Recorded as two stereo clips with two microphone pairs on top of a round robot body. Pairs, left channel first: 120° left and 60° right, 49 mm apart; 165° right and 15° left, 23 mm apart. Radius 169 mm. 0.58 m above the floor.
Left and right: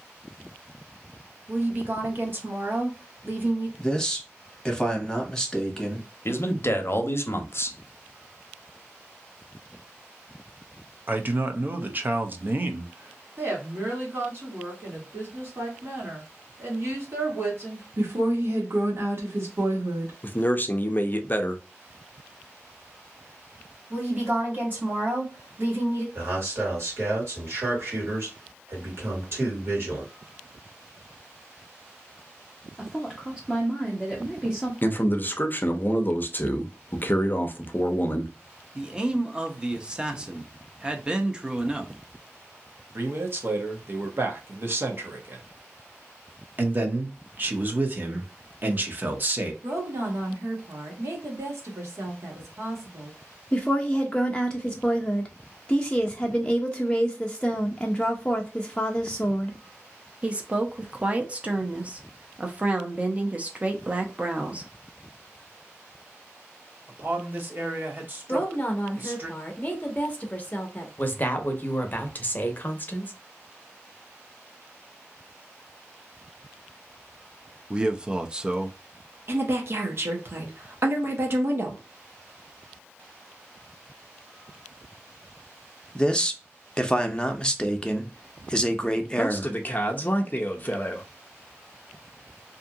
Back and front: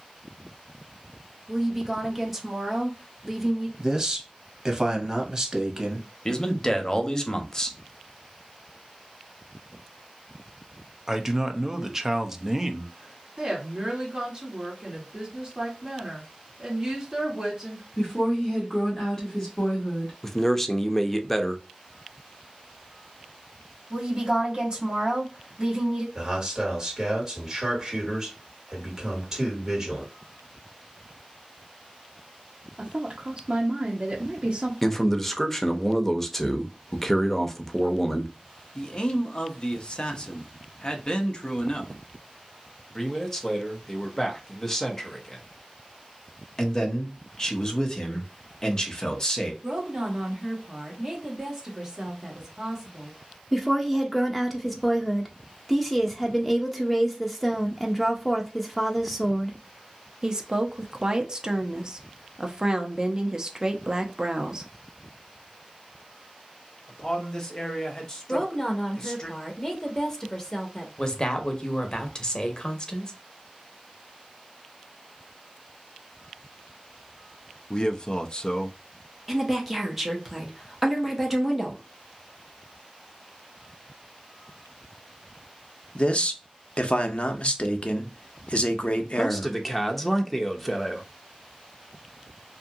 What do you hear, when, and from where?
1.5 s a woman speaking: 40° right, 1.3 m
3.8 s a man speaking: 50° left, 1.3 m
6.2 s a man speaking: 130° left, 0.9 m
11.1 s a man speaking: 30° right, 0.8 m
13.4 s a woman speaking: 30° right, 2 m
18.0 s a woman speaking: 90° right, 1.3 m
20.2 s a man speaking: 110° left, 0.7 m
23.9 s a woman speaking: 20° right, 1.9 m
26.1 s a man speaking: 35° right, 2 m
32.8 s a woman speaking: 20° left, 0.9 m
34.8 s a man speaking: 110° left, 0.8 m
38.8 s a man speaking: 125° right, 0.9 m
43.0 s a man speaking: 80° right, 1.1 m
46.6 s a man speaking: 95° right, 1.1 m
49.6 s a woman speaking: 45° right, 1.5 m
53.5 s a woman speaking: 90° left, 0.8 m
60.2 s a woman speaking: 10° right, 0.9 m
66.9 s a man speaking: 95° right, 1.3 m
68.3 s a woman speaking: 130° left, 1.0 m
71.0 s a woman speaking: 145° left, 1.0 m
77.7 s a man speaking: 120° right, 0.6 m
79.3 s a woman speaking: 45° right, 1.0 m
86.0 s a man speaking: straight behind, 0.8 m
89.2 s a man speaking: 100° left, 0.7 m